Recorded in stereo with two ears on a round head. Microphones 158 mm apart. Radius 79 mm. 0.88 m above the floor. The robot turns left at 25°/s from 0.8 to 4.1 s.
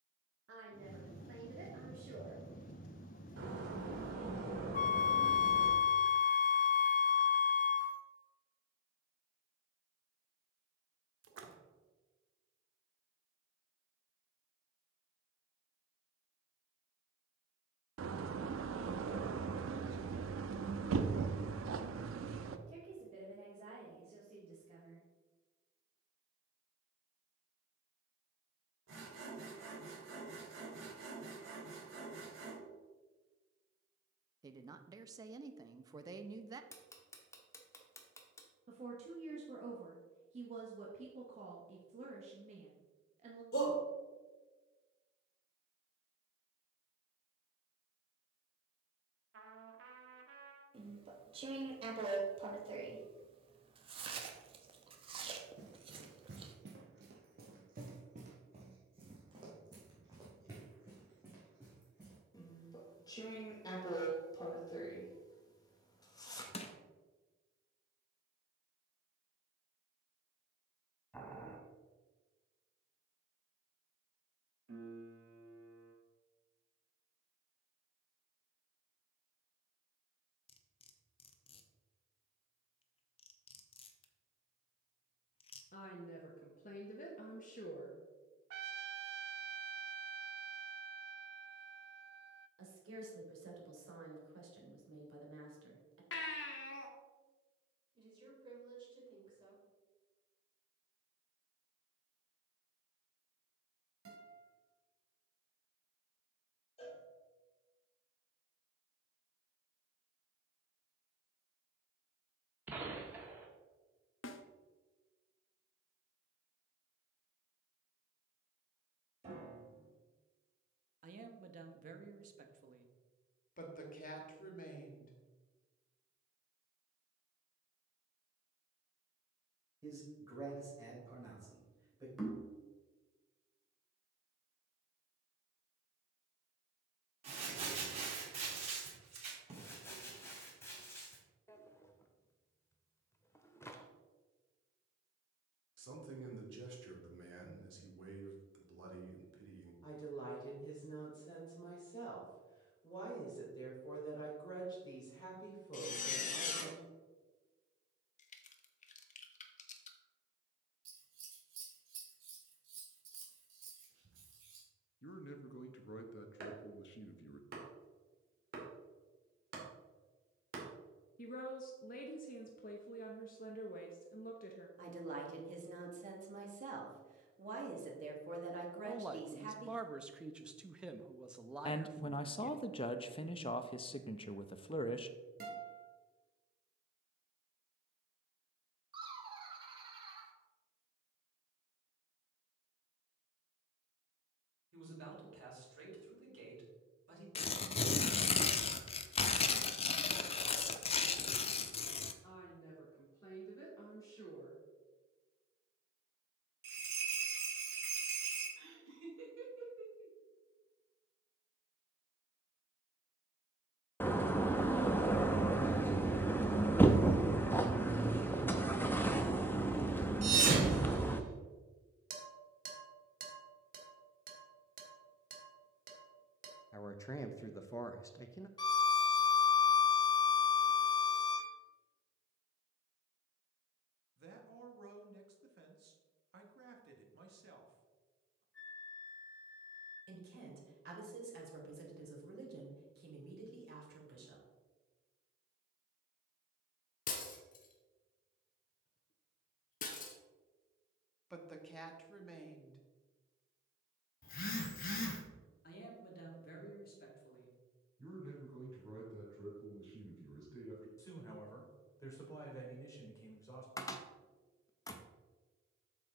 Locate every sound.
0.5 s a woman speaking: 100° right, 1.9 m; by 2.4 s 140° right, 1.9 m
3.4 s a door slam: 75° right (ahead or behind), 2.5 m; by 5.7 s 55° right (ahead or behind), 2.5 m
4.7 s a flute: 45° left (ahead or behind), 0.5 m
11.2 s a splash: 75° right (ahead or behind), 1.3 m
18.0 s a door slam: 85° right, 0.7 m
22.7 s a woman speaking: 35° right (ahead or behind), 2 m
28.9 s sawing: 80° right, 4 m
34.4 s a woman speaking: 20° right (ahead or behind), 0.6 m
36.7 s ticking: 15° left (ahead or behind), 1.0 m
38.7 s a woman speaking: 40° right (ahead or behind), 1.3 m
43.5 s a shout: 55° left (ahead or behind), 3.5 m
49.3 s a trumpet: 75° right (ahead or behind), 1.5 m
50.7 s chewing: 30° right (ahead or behind), 1.0 m
55.6 s running footsteps: 65° right (ahead or behind), 2.5 m; by 62.2 s 10° right (ahead or behind), 5 m
62.3 s chewing: 20° left (ahead or behind), 1.2 m
66.5 s crushing: 35° left (ahead or behind), 0.8 m
71.1 s boiling: 5° left (ahead or behind), 1.9 m
74.7 s a piano: 75° right (ahead or behind), 3.5 m
80.5 s cutlery clinking: 30° left (ahead or behind), 0.7 m
85.7 s a woman speaking: 45° left (ahead or behind), 1.0 m
88.5 s a trumpet: 60° right (ahead or behind), 0.5 m
92.6 s a woman speaking: 80° right, 3 m
96.1 s a baby crying: 75° left (ahead or behind), 1.1 m
98.0 s a woman speaking: 25° right (ahead or behind), 3.5 m
104.0 s a guitar: 85° right, 3 m
106.8 s a cowbell: 35° left (ahead or behind), 2.0 m
112.7 s a gunshot: 10° right (ahead or behind), 1.3 m
114.2 s a snare drum: 75° left (ahead or behind), 0.6 m
119.2 s a piano: 30° right (ahead or behind), 4 m
121.0 s a man speaking: 45° right (ahead or behind), 1.1 m
123.6 s a woman speaking: 45° left (ahead or behind), 1.5 m
129.8 s a man speaking: 20° right (ahead or behind), 4.5 m
132.2 s knocking: centre (ahead or behind), 3 m
137.2 s crumpling: 35° right (ahead or behind), 3.5 m
139.5 s crumpling: 15° left (ahead or behind), 2 m
141.5 s a drawer: 15° left (ahead or behind), 0.7 m
145.8 s a man speaking: 75° right (ahead or behind), 2.5 m
149.8 s a woman speaking: 25° left (ahead or behind), 4 m
155.7 s a zipper: 45° left (ahead or behind), 1.1 m
158.2 s a crack: 40° left (ahead or behind), 0.8 m
160.8 s scissors: 80° right, 2.5 m
165.0 s a man speaking: 65° left (ahead or behind), 0.9 m
166.4 s chopping: 55° right (ahead or behind), 2.5 m
171.2 s a woman speaking: 50° left (ahead or behind), 0.8 m
174.8 s a woman speaking: 45° right (ahead or behind), 1.9 m
178.8 s a man speaking: 5° right (ahead or behind), 0.7 m
181.7 s a man speaking: 30° left (ahead or behind), 0.5 m
185.4 s a guitar: 50° right (ahead or behind), 2 m
188.9 s laughter: 30° right (ahead or behind), 1.8 m
194.7 s a man speaking: 80° right, 4.5 m
197.3 s tearing paper: 35° left (ahead or behind), 0.5 m
202.2 s a woman speaking: 20° left (ahead or behind), 2.5 m
206.6 s a bell: 65° right (ahead or behind), 3 m
208.6 s laughter: 80° right, 3.5 m
214.0 s a door slam: 10° left (ahead or behind), 0.6 m
220.2 s a thud: 35° right (ahead or behind), 3 m
222.1 s dishes clattering: 50° right (ahead or behind), 1.7 m
226.7 s a man speaking: 15° left (ahead or behind), 0.6 m
228.6 s a violin: 25° left (ahead or behind), 0.7 m
234.2 s a man speaking: 60° right (ahead or behind), 1.6 m
238.5 s a flute: 70° left (ahead or behind), 2.5 m
240.1 s a woman speaking: 55° right (ahead or behind), 3 m
247.1 s breaking glass: 50° left (ahead or behind), 1.2 m
251.3 s a woman speaking: centre (ahead or behind), 1.4 m
254.2 s a phone buzzing: 50° left (ahead or behind), 1.6 m
255.6 s a man speaking: 55° left (ahead or behind), 2 m
258.0 s a man speaking: 20° right (ahead or behind), 3 m
261.0 s a man speaking: 20° left (ahead or behind), 2.5 m
263.8 s a cupboard door: 20° left (ahead or behind), 0.6 m